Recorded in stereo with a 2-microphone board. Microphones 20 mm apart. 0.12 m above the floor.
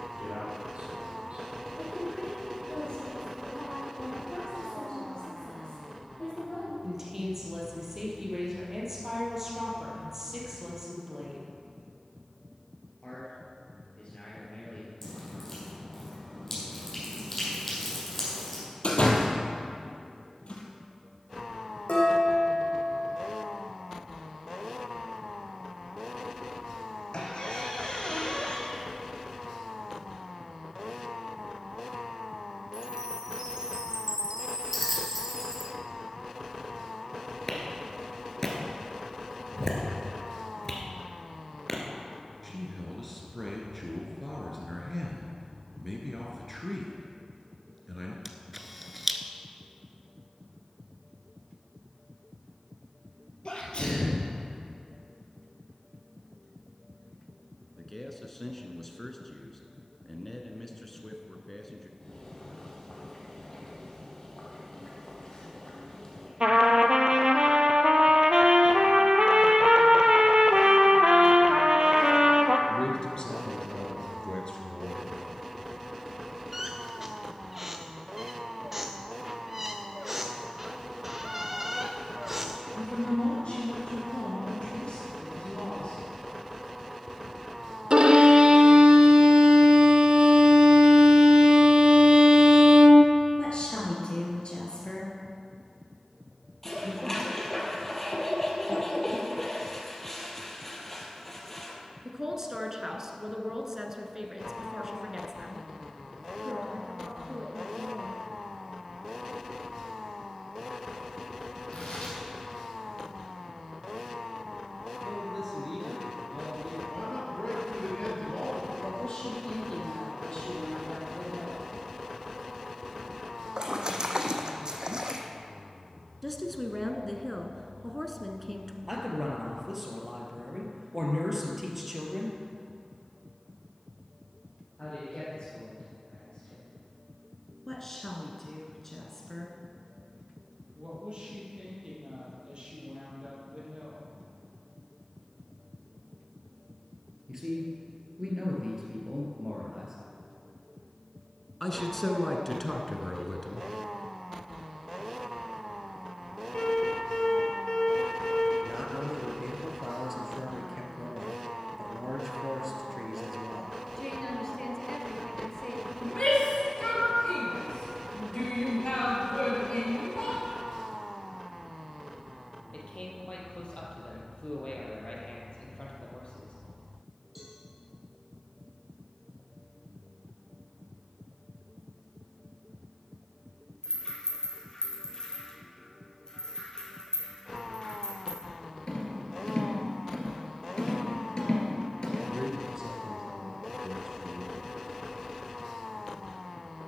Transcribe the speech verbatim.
Contains Leslie safety razor and spiral stropper and six Leslie blade. Art is neither merely maybe off the tree, and I... The gas Ascension was first used, and Ned and Mister Swift were passenger... Storage house where the world sends her favorites before she forgets them. Oh, listen, Ethan. Why not break through the end of all? What was she thinking of? Was she not Just as we rounded the hill, a horseman came to... I could run an office or a library, or nurse and teach children. How do you get this one? What shall we do, Jasper? What was she thinking of as she wound up the hill? You see, we know these people, more or less. I should so like to talk to her a little. Flew away on their right hands in front of the horses.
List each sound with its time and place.
0.2 s a man speaking: 70° right (ahead or behind), 4 m
1.8 s a woman speaking: 50° left (ahead or behind), 4.5 m
6.8 s a woman speaking: 15° right (ahead or behind), 3.5 m
13.0 s a man speaking: 60° left (ahead or behind), 3 m
15.0 s dripping: 15° left (ahead or behind), 4.5 m
18.8 s a door slam: 70° left (ahead or behind), 2 m
21.9 s dishes clattering: 80° left, 4 m
27.1 s a squeak: 55° left (ahead or behind), 2 m
32.7 s a chime: 35° right (ahead or behind), 1.0 m
34.7 s a bell: 5° left (ahead or behind), 1.8 m
37.5 s a clap: 20° left (ahead or behind), 1.9 m
42.4 s a man speaking: centre (ahead or behind), 1.7 m
48.2 s a camera shutter: 5° right (ahead or behind), 0.8 m
53.5 s a sneeze: 55° left (ahead or behind), 3 m
57.8 s a man speaking: 10° left (ahead or behind), 1.2 m
62.0 s boiling: 40° left (ahead or behind), 3 m
66.4 s a trumpet: 50° right (ahead or behind), 0.9 m
72.7 s a man speaking: 45° left (ahead or behind), 2 m
76.5 s a squeak: 10° right (ahead or behind), 1.2 m
82.8 s a woman speaking: 65° left (ahead or behind), 4.5 m
87.9 s a violin: 50° right (ahead or behind), 0.7 m
93.4 s a woman speaking: 55° left (ahead or behind), 2.5 m
96.6 s dishes clattering: 15° left (ahead or behind), 2 m
102.0 s a woman speaking: 25° right (ahead or behind), 1.3 m
106.4 s a woman speaking: 40° right (ahead or behind), 1.6 m
111.7 s tearing paper: 70° left (ahead or behind), 4 m
115.0 s a man speaking: 10° right (ahead or behind), 2 m
116.9 s a man speaking: 50° left (ahead or behind), 3 m
118.8 s a woman speaking: 45° left (ahead or behind), 3.5 m
123.6 s a splash: 40° right (ahead or behind), 1.2 m
126.2 s a woman speaking: centre (ahead or behind), 1.1 m
128.9 s a man speaking: 10° right (ahead or behind), 2.5 m
134.8 s a man speaking: 65° left (ahead or behind), 4 m
137.7 s a woman speaking: 10° left (ahead or behind), 1.3 m
140.8 s a woman speaking: 55° right (ahead or behind), 3.5 m
147.3 s a man speaking: 20° right (ahead or behind), 2 m
151.6 s a man speaking: 10° left (ahead or behind), 1.1 m
156.5 s an alarm: 55° left (ahead or behind), 3 m
158.6 s a man speaking: 5° right (ahead or behind), 1.9 m
163.9 s a woman speaking: 20° left (ahead or behind), 2 m
166.0 s a shout: 55° left (ahead or behind), 3 m
172.7 s a man speaking: 60° left (ahead or behind), 2.5 m
177.3 s a cowbell: 10° right (ahead or behind), 4.5 m
183.8 s a rattle: 40° left (ahead or behind), 3.5 m
188.9 s a rattle: 45° left (ahead or behind), 2.5 m
192.3 s a man speaking: 30° right (ahead or behind), 1.2 m